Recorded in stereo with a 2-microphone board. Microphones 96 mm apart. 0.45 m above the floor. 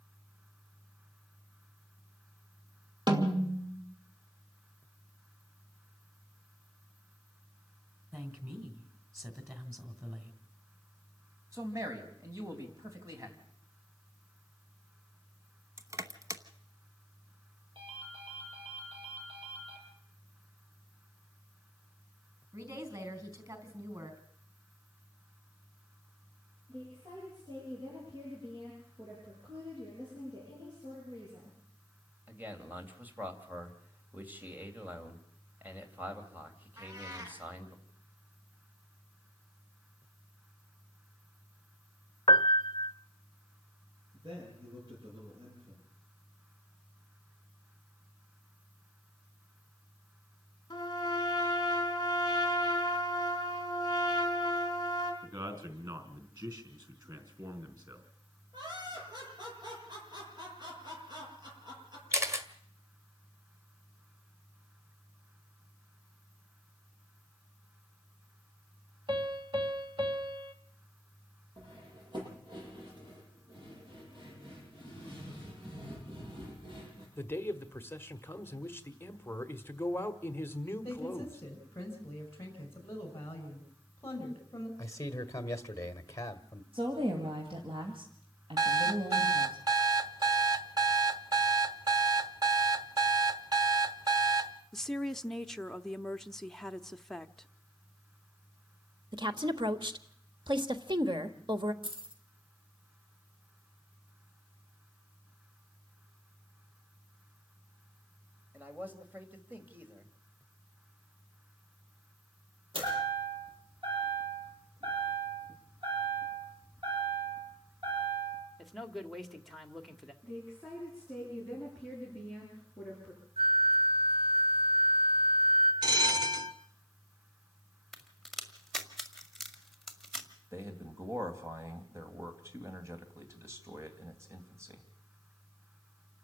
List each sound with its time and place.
3.1 s a snare drum: 50° right (ahead or behind), 2.5 m
8.1 s a woman speaking: 30° right (ahead or behind), 2 m
11.5 s a man speaking: 30° right (ahead or behind), 4 m
15.8 s crushing: 30° right (ahead or behind), 1.1 m
17.8 s a ringtone: 60° right (ahead or behind), 8 m
22.5 s a woman speaking: 45° right (ahead or behind), 4 m
26.7 s a woman speaking: 45° right (ahead or behind), 9.5 m
32.3 s a man speaking: 20° right (ahead or behind), 3 m
36.8 s a cat meowing: 40° right (ahead or behind), 3.5 m
42.3 s a piano: 60° left (ahead or behind), 0.6 m
44.1 s a man speaking: 50° right (ahead or behind), 8.5 m
50.7 s a trumpet: 40° left (ahead or behind), 4 m
55.2 s a man speaking: 40° right (ahead or behind), 4 m
58.5 s laughter: 45° right (ahead or behind), 9 m
62.1 s a camera shutter: 30° right (ahead or behind), 1.6 m
69.1 s a piano: 60° right (ahead or behind), 2.5 m
71.6 s cutlery clinking: 50° right (ahead or behind), 9.5 m
77.2 s a man speaking: 25° left (ahead or behind), 1.4 m
80.8 s a woman speaking: 25° left (ahead or behind), 5.5 m
84.8 s a man speaking: 35° left (ahead or behind), 1.6 m
86.7 s a woman speaking: 65° right (ahead or behind), 2.5 m
88.6 s an alarm clock: 45° right (ahead or behind), 1.2 m
94.7 s a woman speaking: 5° left (ahead or behind), 0.7 m
99.1 s a woman speaking: 55° right (ahead or behind), 1.3 m
101.8 s keys jangling: 60° right (ahead or behind), 2 m
108.5 s a man speaking: 20° right (ahead or behind), 2.5 m
112.7 s a chime: 60° right (ahead or behind), 9.5 m
118.6 s a man speaking: centre (ahead or behind), 1.8 m
120.2 s a woman speaking: 5° right (ahead or behind), 7.5 m
123.4 s a flute: 85° right, 1.6 m
125.8 s a bell: 45° right (ahead or behind), 1.2 m
127.9 s a crack: 5° left (ahead or behind), 2.0 m
130.5 s a man speaking: 30° right (ahead or behind), 2.5 m